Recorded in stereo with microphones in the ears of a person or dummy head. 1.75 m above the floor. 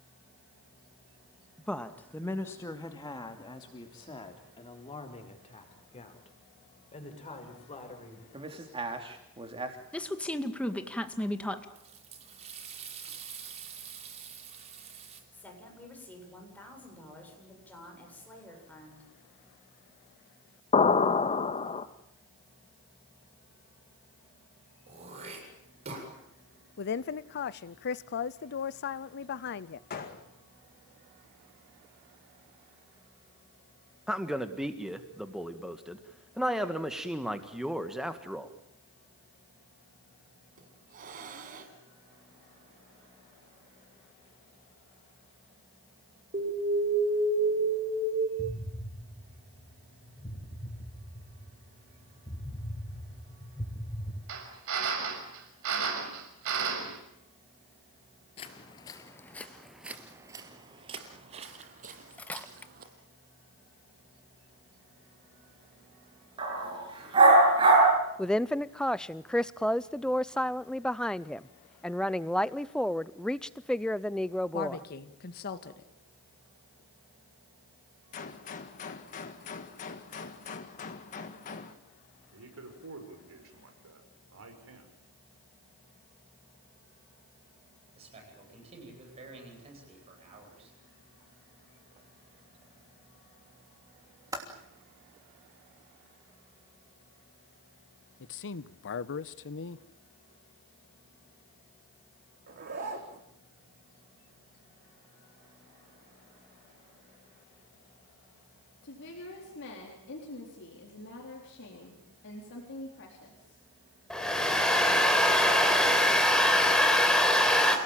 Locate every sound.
1.6 s a woman speaking: centre (ahead or behind), 1.5 m; by 8.2 s 30° left (ahead or behind), 6 m
8.3 s a man speaking: 25° right (ahead or behind), 3.5 m
9.9 s a woman speaking: 5° left (ahead or behind), 2 m
11.8 s a running tap: 35° right (ahead or behind), 3.5 m
15.3 s a woman speaking: 10° left (ahead or behind), 7.5 m
20.7 s an explosion: 30° left (ahead or behind), 1.0 m
24.9 s throat clearing: 35° right (ahead or behind), 8 m
26.8 s a woman speaking: 50° left (ahead or behind), 0.7 m
29.9 s a gunshot: 45° left (ahead or behind), 2 m
34.1 s a man speaking: 5° right (ahead or behind), 1.8 m
40.6 s a hiss: 45° right (ahead or behind), 3.5 m
46.3 s an alarm: 30° right (ahead or behind), 7.5 m
48.4 s an explosion: 15° left (ahead or behind), 4.5 m
54.3 s a drill: 70° right (ahead or behind), 5.5 m
58.4 s footsteps: 30° left (ahead or behind), 2 m; by 62.8 s 50° right (ahead or behind), 4 m
61.8 s cutlery clinking: 10° left (ahead or behind), 0.9 m
66.4 s a dog barking: 25° right (ahead or behind), 9 m
68.2 s a woman speaking: centre (ahead or behind), 0.5 m
74.5 s a woman speaking: 50° left (ahead or behind), 1.9 m
78.1 s a gunshot: 35° left (ahead or behind), 1.6 m
82.3 s a man speaking: 80° right, 5.5 m
88.0 s a man speaking: 35° right (ahead or behind), 10 m
94.3 s typing on a keyboard: 15° right (ahead or behind), 3 m
98.2 s a man speaking: 60° left (ahead or behind), 1.0 m
102.5 s a zipper: 55° right (ahead or behind), 4.5 m
108.8 s a woman speaking: 65° left (ahead or behind), 4 m
114.1 s a hair dryer: 5° left (ahead or behind), 3 m